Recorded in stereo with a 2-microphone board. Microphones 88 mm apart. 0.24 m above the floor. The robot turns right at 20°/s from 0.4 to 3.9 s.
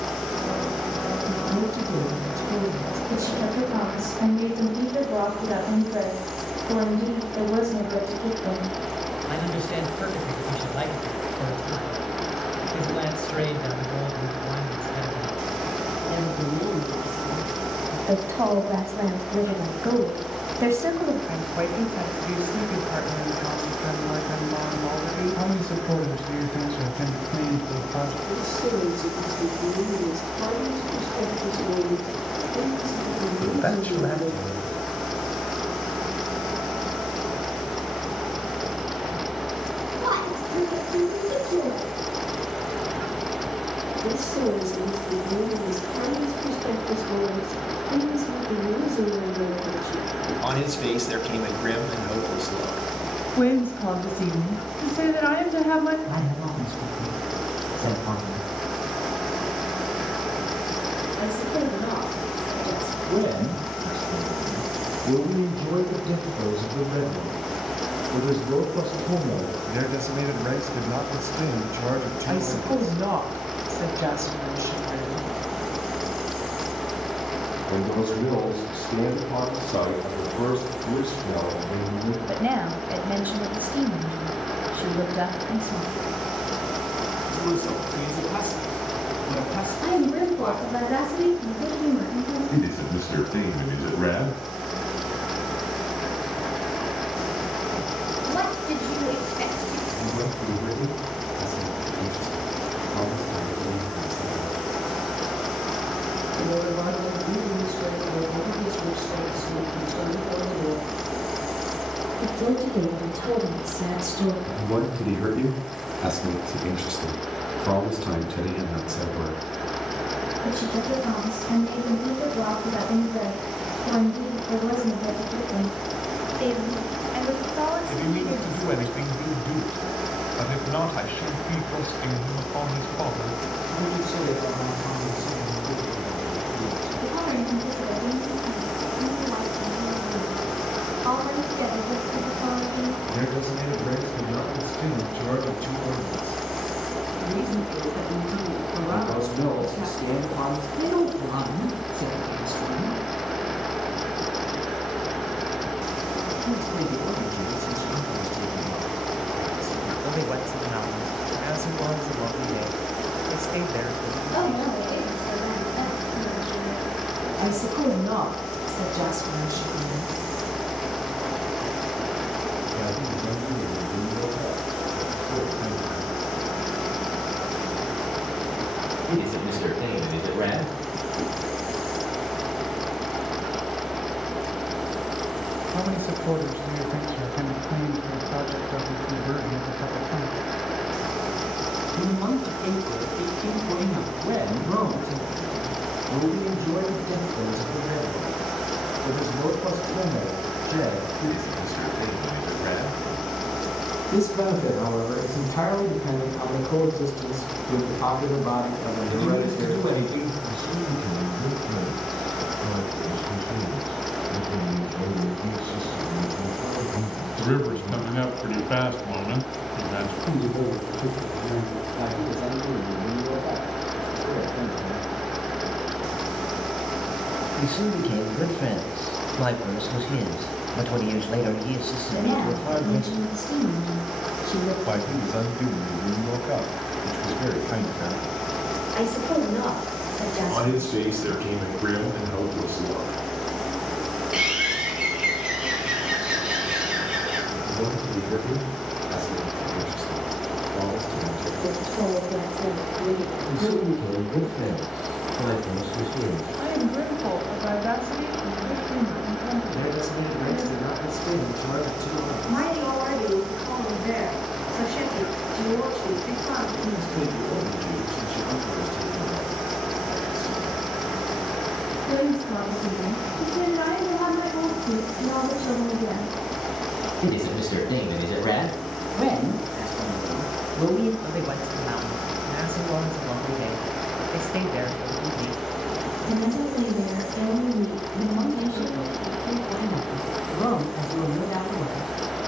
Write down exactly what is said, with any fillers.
Pounds and they completed work with our interest, so indeed there was nowhere to put them. I understand perfectly that you should like it there for a time. His glance strayed down the golden windings ahead of him. And the moons. The tall brass lamps glittered like gold. Their circle of... I'm quite content to be a sleeping partner in the house of Dunbar, Dunbar, and Mulderby. How many supporters do you think so can be claimed for the project? It's silly to compete the unions. Parties prospectus orders. That's right. What is completely ridiculous? This series is the unions. Parties prospectus orders. Things with the rules in their location. On his face there came a grim and hopeless look. Wayne's called this evening to say that I am to have my... I have nothing speaking, said Parker. I suppose not. When will we enjoy the difficulties of the redwood? With his low-cost homeland, their decimated ranks could not withstand the charge of two I suppose not, said Jasper Shinran. When those hills stand upon the site of the first fierce snow in the winter. But now, at mention of the steam engine, she looked up and smiled. The result is a passive. What a passive. I am brimful of vivacity and good humor. It isn't Mister Damon, is it, Rab? What did you expect? You went to the wicked? That's not interesting. All the time, you don't you know the Bible of the Israel or one of his rich saints who returned before the Lord. He floated over and told him a sad story. What did he hurt you? Asked Nancy anxiously. For all this time, Teddy had not said a word. But she took her promise and they completed work without any bread, for indeed there was no bread to put them. They agreed, and with the solace if you mean to do anything, do do it. But if not, I shan't be resting him upon his father. We could say about our father something good. The coloring consisted of dainty pieces, only white and blue. All running together just as the coloring. Their designated ranks could not withstand the charge of two armies. The reason is that indeed those mills who stand upon the... They don't run, said the Kingston. Who's made the order to it since nothing was taken off? Well, they went to the mountains. As it was a lovely day, they stayed there for the Oh, no, they didn't. So then, I suppose not, said Jasper and Chicago. Yeah, I think the young people will do well up. It isn't Mister Damon, is it, Rad? How many supporters do you think, sir, can be claimed for the project of the conversion of the Purple Planet? In the month of April, eighteen forty-nine, when Rome will we enjoy the benefits of the redwood? With his low-cost homeland, Jay, it isn't Mister Damon, is it, Rad? This benefit, however, is entirely dependent on the coexistence with the popular body of an hereditary... do anything The river's coming up pretty fast, Mona. That's pretty devoted to particular man. I think it's anything you really look at. It's very offensive. We soon became good friends. My purse was his. But twenty years later, he assisted me to a hard rescue. My thing is undoing the room woke up, which was very kind of him. I suppose not, said Jasper. On his face there came a grim and hopeless look. What did he hurt you? Asked Nancy anxiously. All this time, the tall black lamp glittered. We soon became good friends. My purse was his. I am brimful of vivacity and good humor and company. Their decimated ranks did not withstand the charge of two armies. Mighty already was the calling there. Sasheti, Giorgi, Bifan. Please take the order to you since your uncle was taken away. William's called this evening. He said that I am to have my old seat and all the children again. It isn't Mister Damon, is it, Rad? When? Asked one of them. Will we? Well, they went to the mountain. And as it was a lovely day, they stayed there for the evening. And as I lay there, ailing weak, in the month of April, eighteen forty-nine, Rome, as you are no doubt aware,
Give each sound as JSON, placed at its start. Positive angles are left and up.
{"t": 1.3, "sound": "a woman speaking", "azimuth_deg": -85, "distance_m": 1.6}
{"t": 3.1, "sound": "a woman speaking", "side_deg": -35, "distance_m": 1.8}
{"t": 9.3, "sound": "a man speaking", "side_deg": 10, "distance_m": 1.4}
{"t": 16.1, "sound": "a woman speaking", "side_deg": -20, "distance_m": 2.0}
{"t": 18.1, "sound": "a woman speaking", "side_deg": -30, "distance_m": 1.4}
{"t": 21.3, "sound": "a woman speaking", "side_deg": -20, "distance_m": 1.2}
{"t": 25.4, "sound": "a man speaking", "side_deg": 10, "distance_m": 1.0}
{"t": 28.3, "sound": "a woman speaking", "side_deg": -40, "distance_m": 6.5}
{"t": 33.4, "sound": "a man speaking", "side_deg": 15, "distance_m": 1.3}
{"t": 40.0, "sound": "a woman speaking", "side_deg": -55, "distance_m": 2.5}
{"t": 44.0, "sound": "a woman speaking", "side_deg": -40, "distance_m": 5.0}
{"t": 50.4, "sound": "a man speaking", "side_deg": 0, "distance_m": 1.5}
{"t": 53.4, "sound": "a woman speaking", "side_deg": 25, "distance_m": 1.3}
{"t": 56.1, "sound": "a man speaking", "side_deg": -60, "distance_m": 5.0}
{"t": 61.2, "sound": "a woman speaking", "side_deg": 60, "distance_m": 4.0}
{"t": 63.1, "sound": "a man speaking", "side_deg": -55, "distance_m": 2.5}
{"t": 69.7, "sound": "a man speaking", "side_deg": -30, "distance_m": 1.0}
{"t": 72.3, "sound": "a woman speaking", "side_deg": -30, "distance_m": 1.6}
{"t": 77.7, "sound": "a man speaking", "side_deg": 70, "distance_m": 3.5}
{"t": 82.3, "sound": "a woman speaking", "side_deg": -20, "distance_m": 1.1}
{"t": 87.3, "sound": "a man speaking", "side_deg": 20, "distance_m": 1.9}
{"t": 89.8, "sound": "a woman speaking", "side_deg": 5, "distance_m": 4.0}
{"t": 92.5, "sound": "a man speaking", "side_deg": 30, "distance_m": 1.4}
{"t": 98.2, "sound": "a woman speaking", "side_deg": 10, "distance_m": 4.0}
{"t": 99.9, "sound": "a man speaking", "side_deg": 30, "distance_m": 2.0}
{"t": 106.4, "sound": "a woman speaking", "side_deg": -60, "distance_m": 5.5}
{"t": 112.2, "sound": "a woman speaking", "side_deg": -40, "distance_m": 6.0}
{"t": 114.5, "sound": "a man speaking", "side_deg": -10, "distance_m": 2.5}
{"t": 120.4, "sound": "a woman speaking", "side_deg": 15, "distance_m": 3.0}
{"t": 126.4, "sound": "a woman speaking", "side_deg": -15, "distance_m": 1.3}
{"t": 127.9, "sound": "a man speaking", "side_deg": 20, "distance_m": 1.1}
{"t": 133.7, "sound": "a woman speaking", "side_deg": 40, "distance_m": 2.0}
{"t": 137.0, "sound": "a woman speaking", "side_deg": -40, "distance_m": 1.6}
{"t": 143.1, "sound": "a man speaking", "side_deg": 20, "distance_m": 3.5}
{"t": 147.2, "sound": "a woman speaking", "side_deg": -25, "distance_m": 2.5}
{"t": 148.9, "sound": "a man speaking", "side_deg": 50, "distance_m": 3.0}
{"t": 150.8, "sound": "a woman speaking", "side_deg": -60, "distance_m": 2.5}
{"t": 156.4, "sound": "a man speaking", "side_deg": -30, "distance_m": 1.9}
{"t": 160.0, "sound": "a man speaking", "side_deg": -30, "distance_m": 1.0}
{"t": 164.3, "sound": "a woman speaking", "side_deg": 75, "distance_m": 3.0}
{"t": 167.4, "sound": "a woman speaking", "side_deg": -40, "distance_m": 1.8}
{"t": 172.8, "sound": "a man speaking", "side_deg": -20, "distance_m": 3.5}
{"t": 179.1, "sound": "a man speaking", "side_deg": -25, "distance_m": 5.5}
{"t": 185.7, "sound": "a man speaking", "side_deg": -20, "distance_m": 1.0}
{"t": 192.0, "sound": "a man speaking", "side_deg": -10, "distance_m": 2.5}
{"t": 194.2, "sound": "a man speaking", "side_deg": -30, "distance_m": 2.0}
{"t": 201.2, "sound": "a man speaking", "side_deg": 40, "distance_m": 2.0}
{"t": 204.1, "sound": "a man speaking", "side_deg": 35, "distance_m": 2.5}
{"t": 209.1, "sound": "a man speaking", "side_deg": -70, "distance_m": 4.0}
{"t": 210.4, "sound": "a man speaking", "side_deg": -65, "distance_m": 4.5}
{"t": 217.4, "sound": "a man speaking", "side_deg": 15, "distance_m": 1.3}
{"t": 220.3, "sound": "a man speaking", "side_deg": 70, "distance_m": 3.0}
{"t": 222.0, "sound": "a man speaking", "side_deg": -65, "distance_m": 4.5}
{"t": 227.6, "sound": "a man speaking", "side_deg": 15, "distance_m": 1.3}
{"t": 232.1, "sound": "a woman speaking", "side_deg": 50, "distance_m": 2.5}
{"t": 234.9, "sound": "a man speaking", "side_deg": -5, "distance_m": 1.0}
{"t": 238.9, "sound": "a woman speaking", "side_deg": 5, "distance_m": 4.5}
{"t": 240.5, "sound": "a man speaking", "side_deg": -25, "distance_m": 3.0}
{"t": 244.3, "sound": "a bird", "side_deg": -10, "distance_m": 1.4}
{"t": 247.5, "sound": "a man speaking", "side_deg": -10, "distance_m": 4.0}
{"t": 251.6, "sound": "a woman speaking", "side_deg": -20, "distance_m": 4.5}
{"t": 253.5, "sound": "a man speaking", "side_deg": 40, "distance_m": 3.5}
{"t": 256.6, "sound": "a woman speaking", "side_deg": -20, "distance_m": 1.2}
{"t": 259.7, "sound": "a man speaking", "side_deg": 45, "distance_m": 2.0}
{"t": 262.5, "sound": "a woman speaking", "side_deg": -5, "distance_m": 4.5}
{"t": 266.8, "sound": "a man speaking", "side_deg": -10, "distance_m": 5.5}
{"t": 272.1, "sound": "a woman speaking", "side_deg": 45, "distance_m": 2.0}
{"t": 277.2, "sound": "a man speaking", "side_deg": 50, "distance_m": 1.6}
{"t": 279.1, "sound": "a man speaking", "side_deg": -10, "distance_m": 1.5}
{"t": 281.2, "sound": "a man speaking", "side_deg": -25, "distance_m": 1.2}
{"t": 286.3, "sound": "a woman speaking", "side_deg": -35, "distance_m": 3.5}
{"t": 288.1, "sound": "a man speaking", "side_deg": 40, "distance_m": 1.6}